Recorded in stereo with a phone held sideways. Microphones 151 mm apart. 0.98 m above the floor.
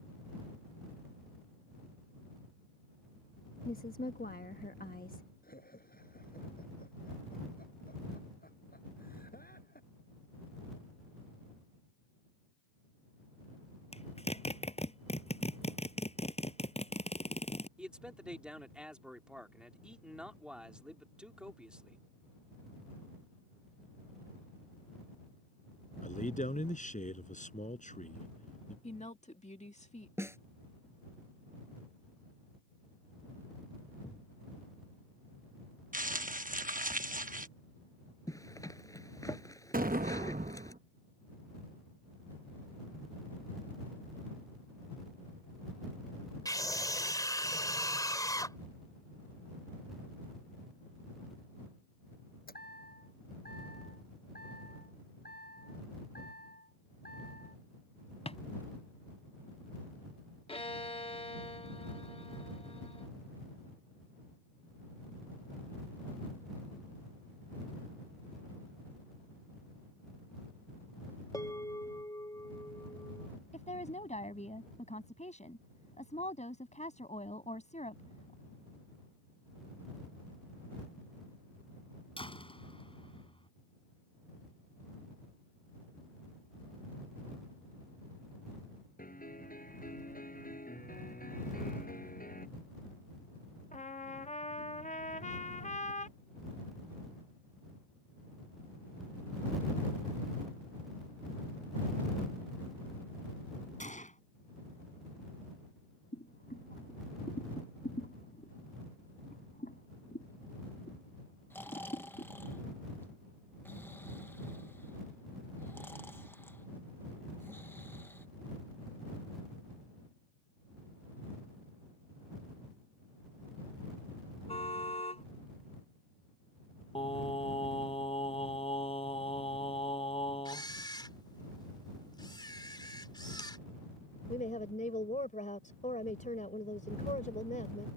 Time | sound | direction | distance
3.6 | a woman speaking | 75° left (ahead or behind) | ?
5.4 | laughter | 80° left | ?
13.9 | a zipper | 45° left (ahead or behind) | ?
17.8 | a man speaking | 5° right (ahead or behind) | ?
26.0 | a man speaking | 55° left (ahead or behind) | ?
28.8 | a woman speaking | 50° left (ahead or behind) | ?
30.2 | a snare drum | 20° right (ahead or behind) | ?
34.0 | a thud | 25° left (ahead or behind) | ?
35.9 | crumpling | 65° right (ahead or behind) | ?
38.3 | a zipper | 20° left (ahead or behind) | ?
39.7 | an explosion | 75° right (ahead or behind) | ?
46.5 | a scream | 25° left (ahead or behind) | ?
52.5 | a chime | 85° left | ?
58.2 | a drawer | 45° left (ahead or behind) | ?
60.5 | a violin | 35° left (ahead or behind) | ?
71.3 | a bell | 20° left (ahead or behind) | ?
73.5 | a woman speaking | 50° left (ahead or behind) | ?
82.2 | a door slam | 35° left (ahead or behind) | ?
89.0 | a piano | 70° left (ahead or behind) | ?
93.7 | a trumpet | 50° left (ahead or behind) | ?
103.8 | a gunshot | 55° left (ahead or behind) | ?
106.1 | boiling | 75° left (ahead or behind) | ?
111.5 | snoring | 15° left (ahead or behind) | ?
124.5 | a car horn | 45° left (ahead or behind) | ?
127.0 | singing | 40° left (ahead or behind) | ?
130.4 | a camera shutter | 30° left (ahead or behind) | ?
134.3 | a woman speaking | 55° left (ahead or behind) | ?